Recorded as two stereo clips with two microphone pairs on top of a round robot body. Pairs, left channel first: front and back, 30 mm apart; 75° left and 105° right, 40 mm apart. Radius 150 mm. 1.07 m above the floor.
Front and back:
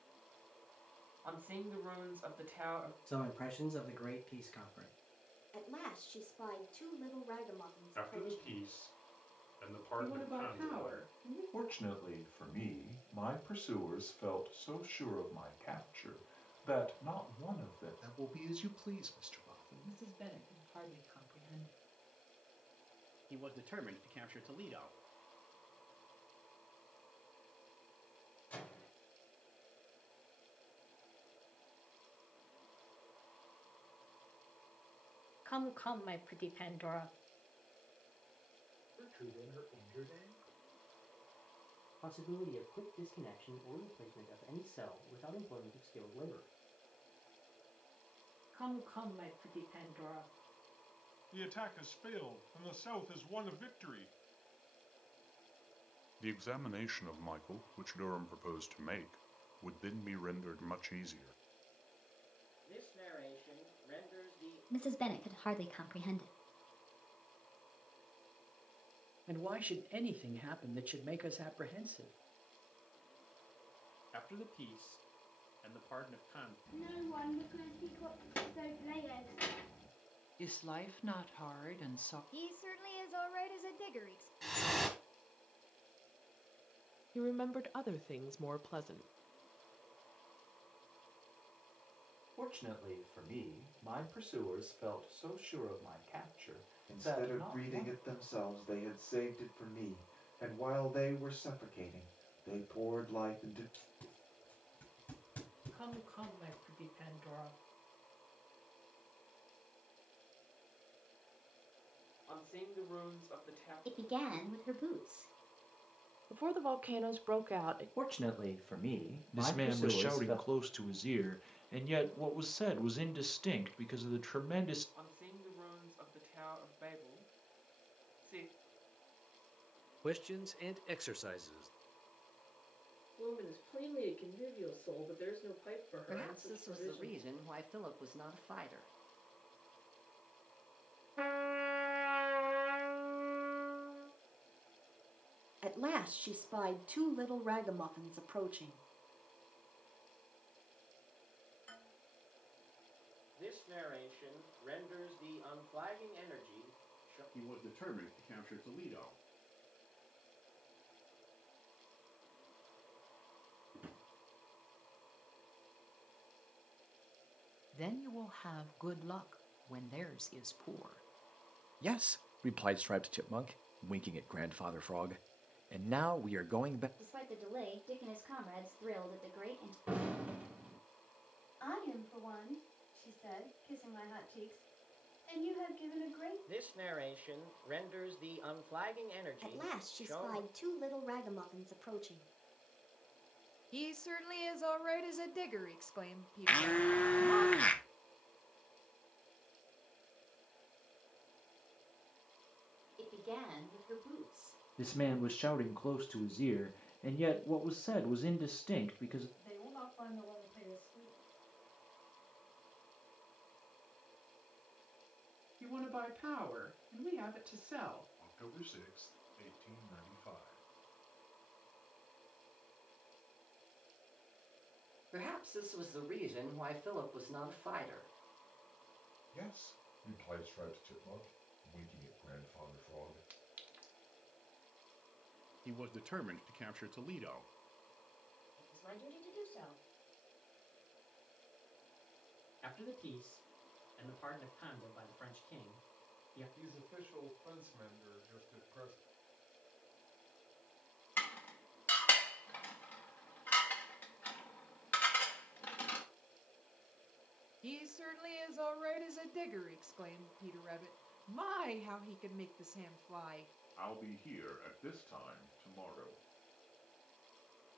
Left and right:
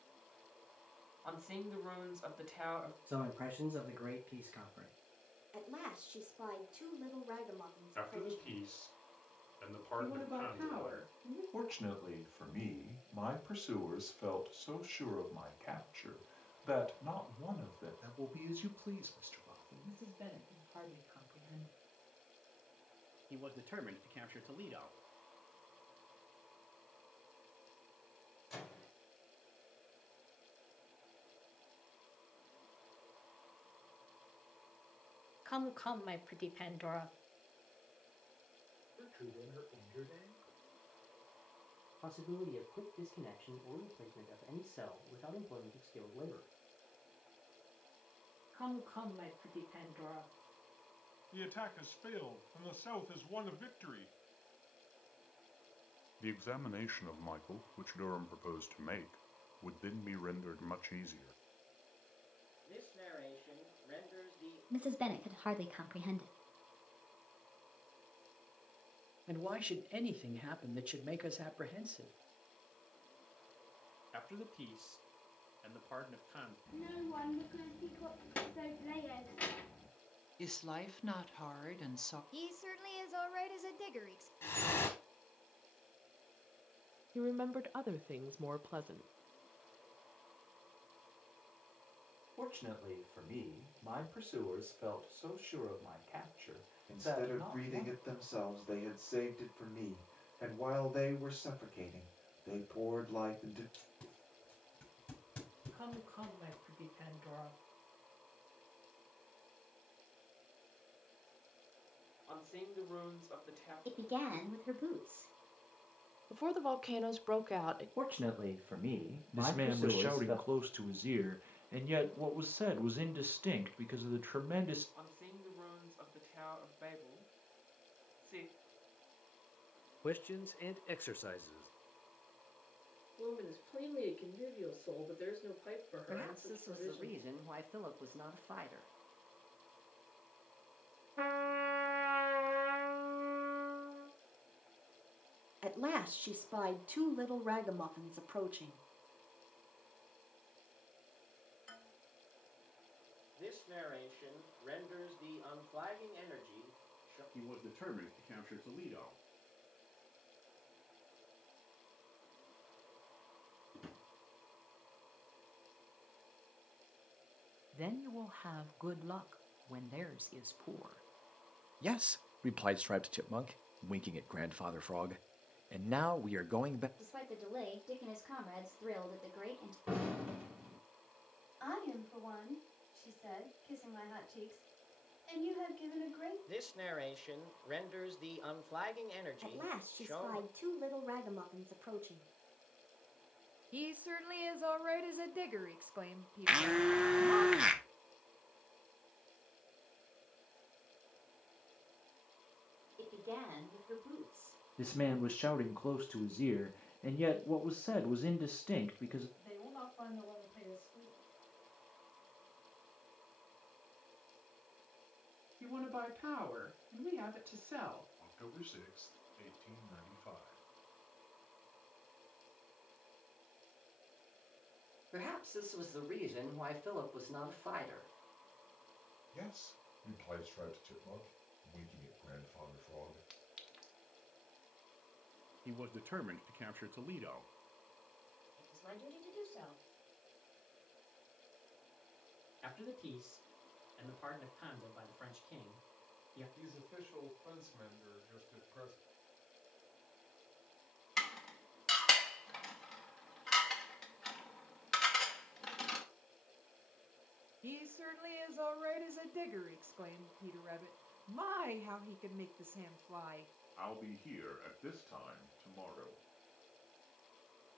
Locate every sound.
1.2 s a woman speaking: 170° right, 2.5 m
3.1 s a man speaking: 60° right, 1.5 m
5.5 s a woman speaking: 40° right, 2.5 m
8.0 s a man speaking: 5° left, 2.5 m
10.0 s a woman speaking: 130° right, 3 m
11.5 s a man speaking: 15° right, 2.5 m
18.0 s a man speaking: 120° right, 1.3 m
19.8 s a woman speaking: 110° right, 2 m
23.3 s a man speaking: 140° right, 1.2 m
28.5 s a microwave: 15° right, 4 m
35.5 s a woman speaking: 5° left, 1.3 m
39.0 s a man speaking: 145° right, 4.5 m
42.0 s a man speaking: 10° left, 1.5 m
48.5 s a woman speaking: 140° right, 1.7 m
51.3 s a man speaking: 45° left, 1.2 m
56.2 s a man speaking: 85° left, 0.6 m
62.7 s a man speaking: 25° left, 3.5 m
64.7 s a woman speaking: 50° right, 1.2 m
69.3 s a man speaking: 165° right, 1.0 m
74.1 s a man speaking: 25° right, 1.7 m
76.7 s a child speaking: 15° left, 0.9 m
80.4 s a woman speaking: 5° left, 0.9 m
82.3 s a woman speaking: 10° right, 0.7 m
84.4 s dripping: 80° left, 0.9 m
87.2 s a woman speaking: 70° right, 0.5 m
92.4 s a man speaking: 130° right, 3.5 m
96.9 s a man speaking: 10° right, 3.5 m
103.7 s tape being pulled: 15° left, 4.5 m
105.7 s a woman speaking: 130° right, 2.5 m
112.3 s a woman speaking: 5° right, 4 m
113.8 s a woman speaking: 130° right, 2 m
116.3 s a woman speaking: 175° left, 0.9 m
118.0 s a man speaking: 75° right, 1.0 m
119.4 s a man speaking: 80° right, 1.0 m
125.0 s a woman speaking: 145° right, 1.9 m
130.0 s a man speaking: 100° left, 0.5 m
133.2 s a woman speaking: 20° left, 4.5 m
136.1 s a woman speaking: 130° right, 1.0 m
141.2 s a trumpet: 125° right, 0.8 m
145.6 s a woman speaking: 150° right, 1.3 m
151.7 s a man speaking: 5° left, 5 m
153.4 s a man speaking: 145° right, 3 m
157.3 s a man speaking: 10° right, 1.6 m
163.7 s a drawer: straight behind, 2 m
167.7 s a woman speaking: 65° right, 0.9 m
171.8 s a man speaking: 160° right, 0.5 m
177.0 s a woman speaking: 175° right, 4 m
179.9 s an explosion: 145° right, 3.5 m
181.6 s a woman speaking: 5° right, 5.5 m
186.5 s a man speaking: 175° left, 1.1 m
189.4 s a woman speaking: 95° right, 1.5 m
193.7 s a woman speaking: 60° right, 0.8 m
196.5 s a blender: 35° right, 0.7 m
203.0 s a woman speaking: 115° right, 2.5 m
204.8 s a man speaking: 15° left, 0.7 m
209.4 s a woman speaking: 15° left, 5 m
215.6 s a woman speaking: 130° right, 3.5 m
218.2 s a man speaking: 20° left, 2.5 m
225.1 s a woman speaking: 145° right, 3 m
229.3 s a man speaking: straight ahead, 5.5 m
233.3 s a clink: 175° right, 0.7 m
235.7 s a man speaking: 120° right, 0.6 m
238.6 s a woman speaking: 10° left, 5 m
242.6 s a man speaking: 20° right, 3 m
246.6 s a man speaking: 160° right, 3.5 m
251.2 s dishes clattering: 5° right, 1.0 m
257.6 s a woman speaking: 115° right, 0.8 m
263.8 s a man speaking: 10° right, 1.6 m